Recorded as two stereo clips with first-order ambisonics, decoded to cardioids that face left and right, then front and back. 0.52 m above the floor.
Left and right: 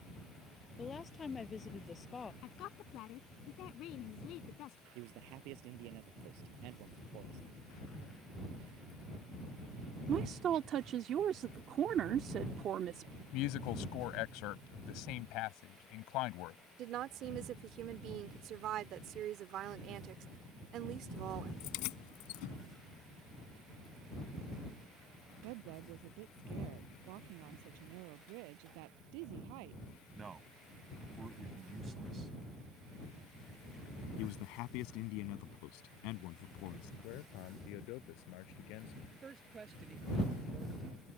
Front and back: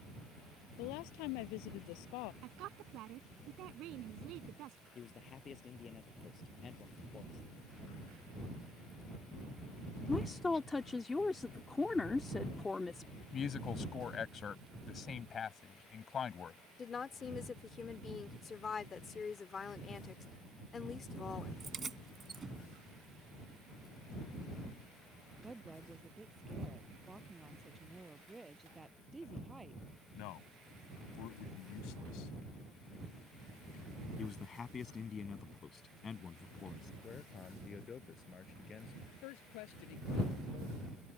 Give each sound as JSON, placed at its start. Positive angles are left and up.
{"t": 0.8, "sound": "a woman speaking", "azimuth_deg": 15}
{"t": 2.4, "sound": "a woman speaking", "azimuth_deg": 135}
{"t": 5.0, "sound": "a man speaking", "azimuth_deg": -65}
{"t": 10.1, "sound": "a woman speaking", "azimuth_deg": -70}
{"t": 13.3, "sound": "a woman speaking", "azimuth_deg": 65}
{"t": 16.8, "sound": "a woman speaking", "azimuth_deg": -60}
{"t": 21.6, "sound": "keys jangling", "azimuth_deg": 105}
{"t": 25.4, "sound": "a woman speaking", "azimuth_deg": -95}
{"t": 30.1, "sound": "a man speaking", "azimuth_deg": -15}
{"t": 34.2, "sound": "a man speaking", "azimuth_deg": 70}
{"t": 37.0, "sound": "a man speaking", "azimuth_deg": 65}
{"t": 39.1, "sound": "a woman speaking", "azimuth_deg": -20}